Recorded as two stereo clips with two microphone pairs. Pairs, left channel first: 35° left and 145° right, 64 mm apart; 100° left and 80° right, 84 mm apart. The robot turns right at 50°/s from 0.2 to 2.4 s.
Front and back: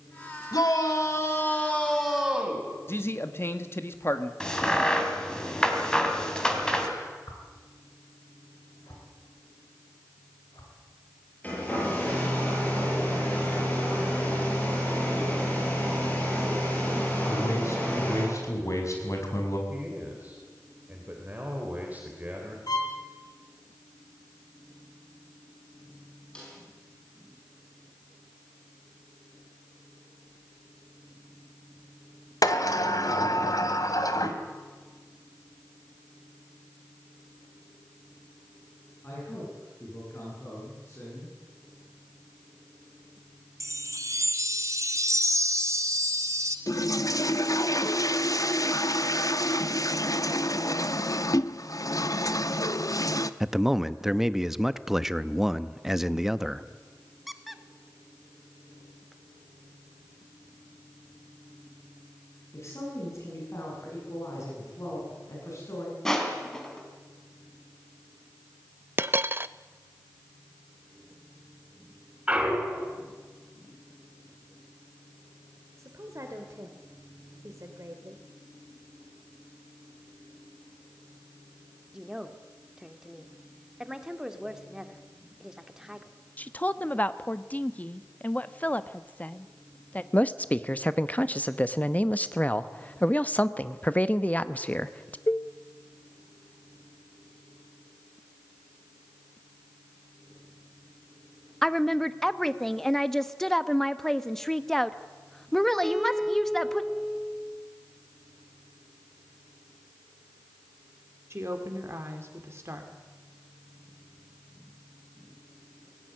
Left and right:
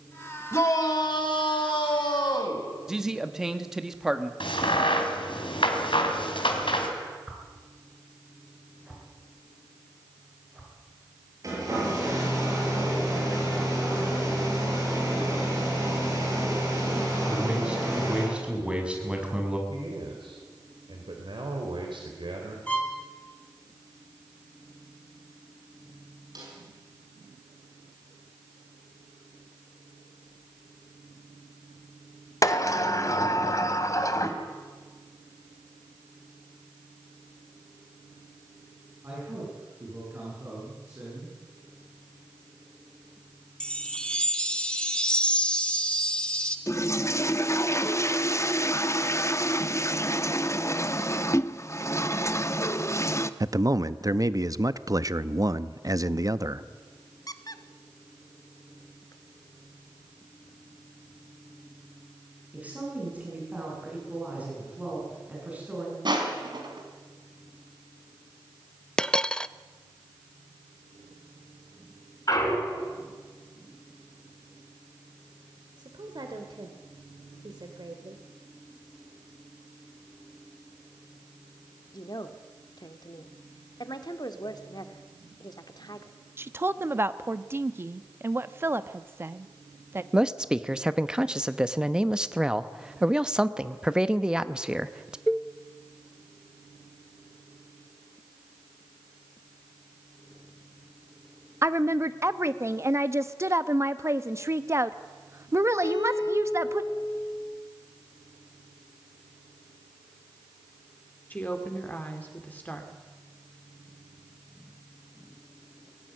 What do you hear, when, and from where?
0.5 s a shout: 40° left, 5 m; by 2.7 s 135° left, 5 m
2.9 s a man speaking: 5° left, 1.5 m
4.4 s a crack: 110° left, 3 m
7.3 s a whoosh: 10° left, 7 m
11.4 s a hair dryer: 30° right, 8.5 m
17.3 s a man speaking: straight ahead, 5.5 m
19.7 s a man speaking: 85° right, 4 m
22.7 s a violin: 30° left, 4 m
26.4 s a snare drum: 45° right, 8 m
32.4 s a sliding door: 50° left, 1.8 m
39.0 s a man speaking: 20° right, 8.5 m
43.6 s a chime: straight behind, 1.7 m
46.7 s a toilet flushing: 50° left, 0.8 m
53.4 s a man speaking: 60° right, 0.6 m
57.3 s a squeak: 120° left, 1.0 m
62.5 s a woman speaking: 5° right, 8.5 m
66.0 s crushing: 50° right, 3.5 m
69.0 s a dropped coin: 175° left, 0.6 m
72.3 s a clunk: 140° left, 6.5 m
75.8 s a woman speaking: 110° right, 2 m
81.9 s a woman speaking: 130° left, 1.8 m
86.4 s a woman speaking: 25° right, 0.8 m
90.1 s a man speaking: 5° right, 0.8 m
95.3 s a cowbell: 25° left, 0.6 m
101.6 s a woman speaking: 45° right, 0.8 m
105.8 s a guitar: 130° left, 2 m
111.3 s a woman speaking: 170° left, 2.5 m